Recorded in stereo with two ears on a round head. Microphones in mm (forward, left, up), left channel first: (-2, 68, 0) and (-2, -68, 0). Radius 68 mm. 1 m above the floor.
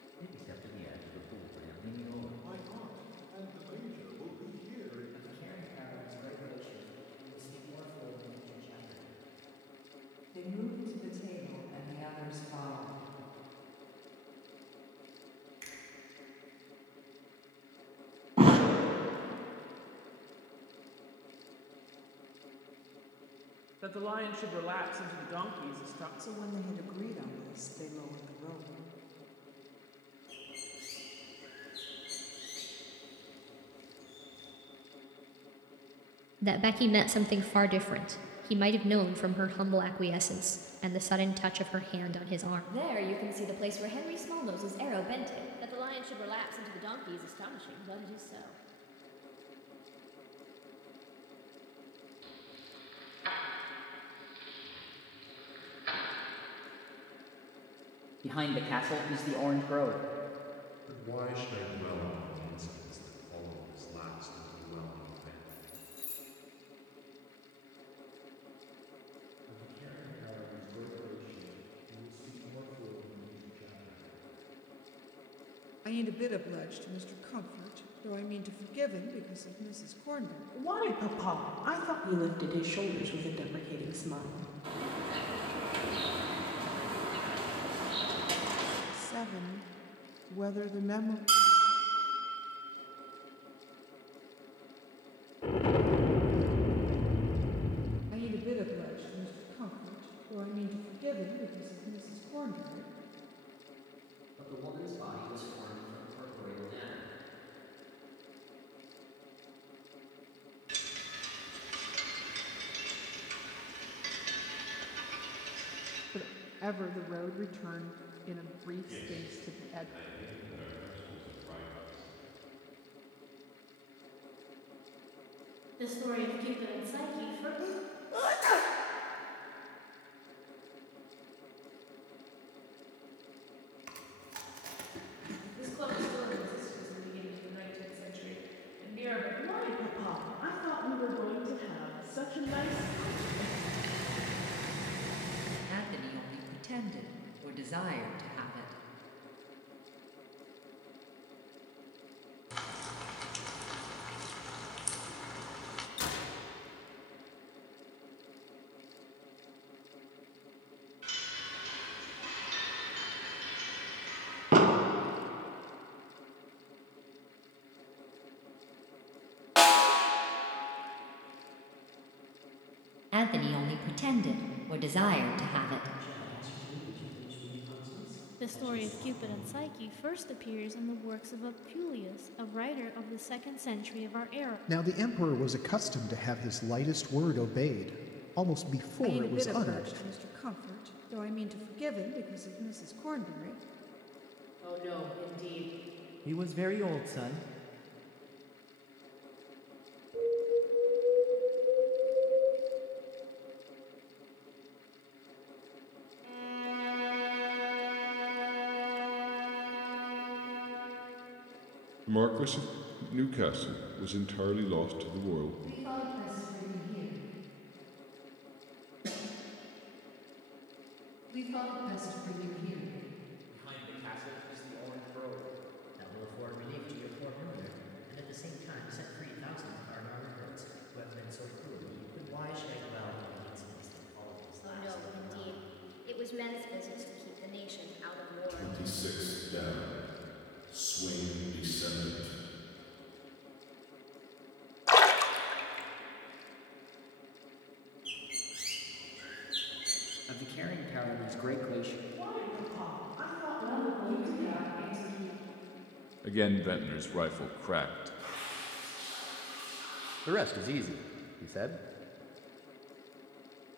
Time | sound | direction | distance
0.2 | a man speaking | 75° left (ahead or behind) | 1.6 m
2.4 | a man speaking | 20° right (ahead or behind) | 3.5 m
5.1 | a man speaking | 30° left (ahead or behind) | 4.5 m
10.3 | a woman speaking | 25° left (ahead or behind) | 6.5 m
15.6 | a finger snap | 40° right (ahead or behind) | 2.5 m
18.4 | a thud | 40° right (ahead or behind) | 1.2 m
23.8 | a woman speaking | 15° right (ahead or behind) | 1.1 m
26.2 | a woman speaking | 20° left (ahead or behind) | 1.6 m
30.3 | a bird | 70° left (ahead or behind) | 3 m
36.4 | a woman speaking | 50° right (ahead or behind) | 0.6 m
42.7 | a woman speaking | 40° right (ahead or behind) | 0.9 m
45.6 | a woman speaking | 30° right (ahead or behind) | 0.7 m
52.2 | keys jangling | 65° right (ahead or behind) | 3.5 m
58.2 | a man speaking | 5° left (ahead or behind) | 1.0 m
60.9 | a man speaking | 80° left | 4 m
65.5 | keys jangling | 25° left (ahead or behind) | 3 m
69.5 | a man speaking | 65° right (ahead or behind) | 2.5 m
75.8 | a woman speaking | 50° left (ahead or behind) | 0.8 m
80.5 | a woman speaking | 20° left (ahead or behind) | 1.4 m
82.0 | a woman speaking | 25° right (ahead or behind) | 1.6 m
84.6 | a bird | 30° right (ahead or behind) | 1.3 m
88.9 | a woman speaking | 20° left (ahead or behind) | 0.6 m
91.3 | a bell | 35° right (ahead or behind) | 3 m
95.4 | an explosion | 30° left (ahead or behind) | 0.9 m
98.1 | a woman speaking | 30° right (ahead or behind) | 1.1 m
104.4 | a man speaking | 50° right (ahead or behind) | 7 m
110.7 | a chime | 45° right (ahead or behind) | 1.2 m
116.1 | a woman speaking | 5° right (ahead or behind) | 0.6 m
118.9 | a man speaking | 10° right (ahead or behind) | 7 m
125.8 | a woman speaking | 65° right (ahead or behind) | 3.5 m
127.6 | a sneeze | 40° left (ahead or behind) | 0.7 m
133.9 | chewing | 55° right (ahead or behind) | 1.2 m
135.6 | a woman speaking | 45° right (ahead or behind) | 6 m
139.4 | a woman speaking | 60° left (ahead or behind) | 1.8 m
142.5 | boiling | 75° right (ahead or behind) | 2.5 m
145.7 | a woman speaking | 55° right (ahead or behind) | 1.4 m
152.5 | frying | centre (ahead or behind) | 1.1 m
156.0 | a gunshot | 80° left | 1.2 m
161.0 | a chime | 50° right (ahead or behind) | 5 m
164.5 | an explosion | 50° right (ahead or behind) | 0.9 m
169.6 | a snare drum | centre (ahead or behind) | 1.8 m
173.1 | a woman speaking | 40° right (ahead or behind) | 1.1 m
176.0 | a woman speaking | 45° left (ahead or behind) | 4.5 m
178.4 | a woman speaking | 45° left (ahead or behind) | 0.6 m
184.7 | a man speaking | 20° left (ahead or behind) | 0.5 m
189.0 | a woman speaking | centre (ahead or behind) | 0.6 m
194.6 | a woman speaking | 10° left (ahead or behind) | 3 m
196.2 | a man speaking | 15° right (ahead or behind) | 0.6 m
200.1 | an alarm | 80° right | 4 m
206.2 | a violin | 45° right (ahead or behind) | 1.0 m
212.1 | a man speaking | 45° right (ahead or behind) | 0.8 m
215.6 | a woman speaking | 15° right (ahead or behind) | 5 m
219.0 | a snare drum | 65° right (ahead or behind) | 3.5 m
221.3 | a woman speaking | 65° left (ahead or behind) | 6.5 m
223.5 | a man speaking | 30° right (ahead or behind) | 4 m
226.0 | a man speaking | 60° left (ahead or behind) | 4 m
232.2 | a man speaking | 55° left (ahead or behind) | 4 m
234.6 | a woman speaking | 70° left (ahead or behind) | 2.0 m
238.5 | a man speaking | 35° left (ahead or behind) | 7 m
244.9 | a splash | 20° left (ahead or behind) | 0.6 m
248.1 | a bird | 5° right (ahead or behind) | 1.2 m
250.3 | a man speaking | 80° left | 1.9 m
252.1 | a woman speaking | 25° right (ahead or behind) | 6.5 m
253.6 | a woman speaking | 50° right (ahead or behind) | 3 m
256.2 | a man speaking | 15° left (ahead or behind) | 0.7 m
258.2 | dripping | 30° right (ahead or behind) | 6 m
260.3 | a man speaking | 10° right (ahead or behind) | 0.7 m